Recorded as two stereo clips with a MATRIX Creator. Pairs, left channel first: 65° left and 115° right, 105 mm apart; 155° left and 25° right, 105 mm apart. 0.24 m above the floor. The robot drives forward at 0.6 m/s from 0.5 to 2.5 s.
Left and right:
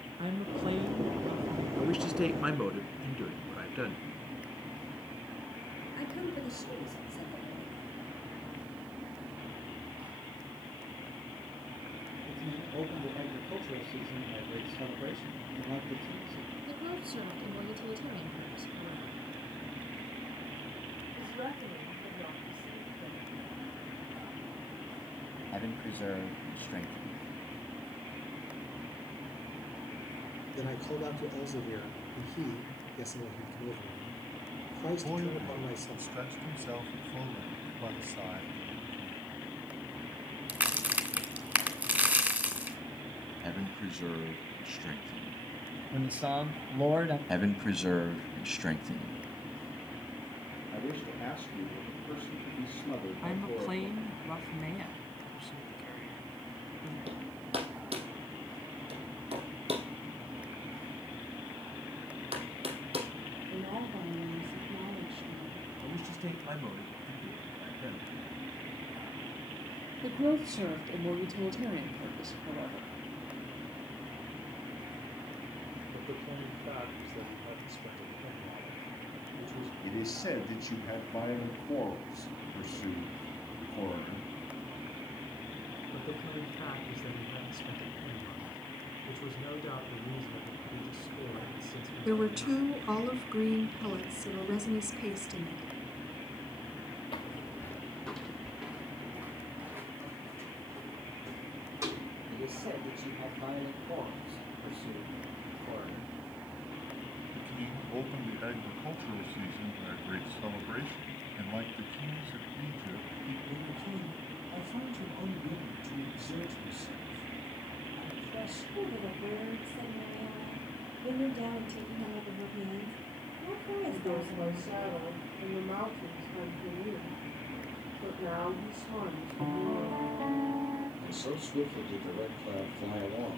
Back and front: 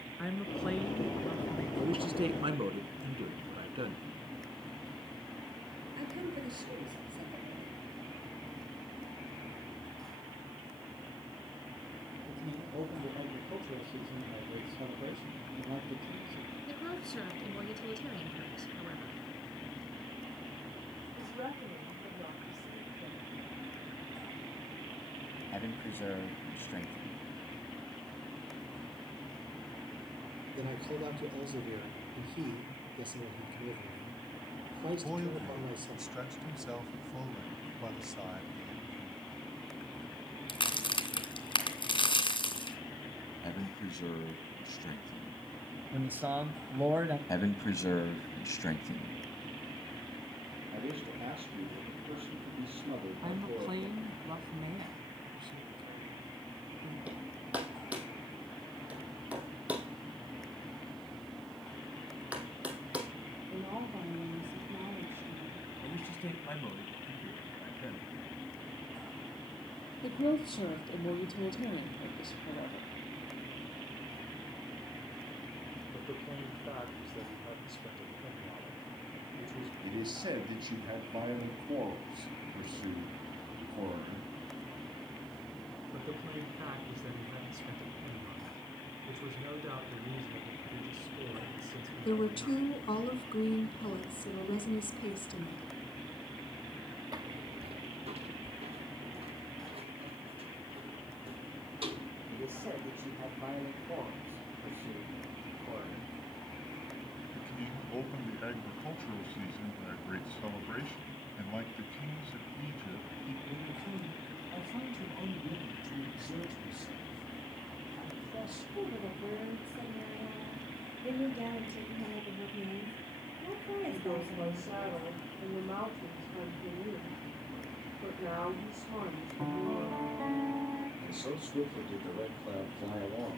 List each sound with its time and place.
0.2 s a woman speaking: 120° right, 3 m; by 1.7 s 130° right, 3 m
1.8 s a man speaking: 30° right, 2.5 m; by 4.0 s 35° right, 2.5 m
6.0 s a woman speaking: 15° left, 5 m
12.3 s a man speaking: 60° right, 5 m
16.7 s a woman speaking: 120° right, 2.5 m
21.2 s a woman speaking: 75° right, 9.5 m
25.5 s a man speaking: 115° left, 1.1 m
30.6 s a man speaking: 10° left, 3.5 m
35.0 s a man speaking: 95° right, 1.4 m
40.5 s a crack: 175° left, 3 m
43.4 s a man speaking: 165° left, 1.2 m
45.9 s a man speaking: 60° right, 1.0 m
47.3 s a man speaking: 165° left, 1.3 m
50.7 s a man speaking: 10° right, 4.5 m
53.2 s a woman speaking: 25° right, 1.9 m
57.1 s hammering: 100° right, 4.5 m
63.5 s a woman speaking: 90° right, 7 m
65.8 s a man speaking: 150° right, 1.9 m
70.0 s a woman speaking: 165° right, 3.5 m
75.9 s a man speaking: 115° right, 7 m
79.8 s a man speaking: 15° left, 5 m
85.9 s a man speaking: 25° left, 2.5 m
92.0 s a woman speaking: 165° left, 2 m
97.1 s footsteps: 30° left, 1.5 m; by 102.1 s 55° right, 7.5 m
102.3 s a man speaking: 90° right, 8.5 m
107.3 s a man speaking: 150° right, 1.6 m
113.5 s a man speaking: 100° right, 8 m
118.8 s a woman speaking: 95° right, 5.5 m
123.9 s a woman speaking: 80° right, 9 m
129.4 s a piano: 80° right, 0.8 m
131.0 s a man speaking: 100° right, 8.5 m